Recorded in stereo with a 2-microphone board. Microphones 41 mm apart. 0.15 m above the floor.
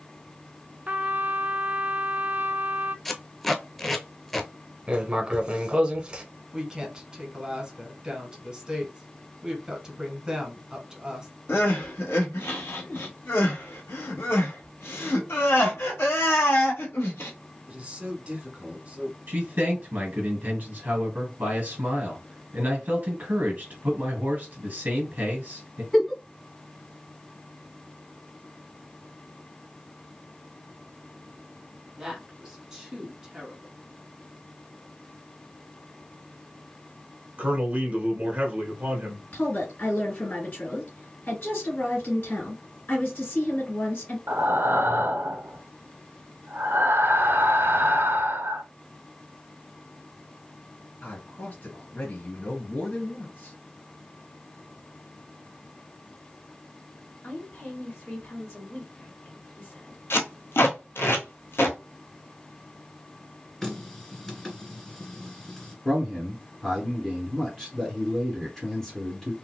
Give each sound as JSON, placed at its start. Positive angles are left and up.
{"t": 0.9, "sound": "a trumpet", "side_deg": -40, "distance_m": 0.6}
{"t": 3.0, "sound": "tape being pulled", "side_deg": 5, "distance_m": 0.5}
{"t": 4.9, "sound": "writing", "side_deg": -20, "distance_m": 0.8}
{"t": 6.5, "sound": "a woman speaking", "side_deg": -15, "distance_m": 1.1}
{"t": 11.5, "sound": "crying", "side_deg": 70, "distance_m": 1.4}
{"t": 17.7, "sound": "a man speaking", "side_deg": -25, "distance_m": 1.4}
{"t": 19.3, "sound": "a man speaking", "side_deg": -45, "distance_m": 2.0}
{"t": 25.9, "sound": "a giggle", "side_deg": 5, "distance_m": 1.5}
{"t": 32.0, "sound": "a woman speaking", "side_deg": -15, "distance_m": 1.2}
{"t": 37.4, "sound": "a man speaking", "side_deg": -35, "distance_m": 1.6}
{"t": 39.3, "sound": "a woman speaking", "side_deg": 50, "distance_m": 2.5}
{"t": 44.3, "sound": "breathing", "side_deg": -65, "distance_m": 0.6}
{"t": 51.0, "sound": "a man speaking", "side_deg": 40, "distance_m": 2.0}
{"t": 57.2, "sound": "a woman speaking", "side_deg": 50, "distance_m": 2.0}
{"t": 60.1, "sound": "tape being pulled", "side_deg": 70, "distance_m": 1.0}
{"t": 63.6, "sound": "a running tap", "side_deg": 10, "distance_m": 1.3}
{"t": 65.8, "sound": "a man speaking", "side_deg": 10, "distance_m": 1.3}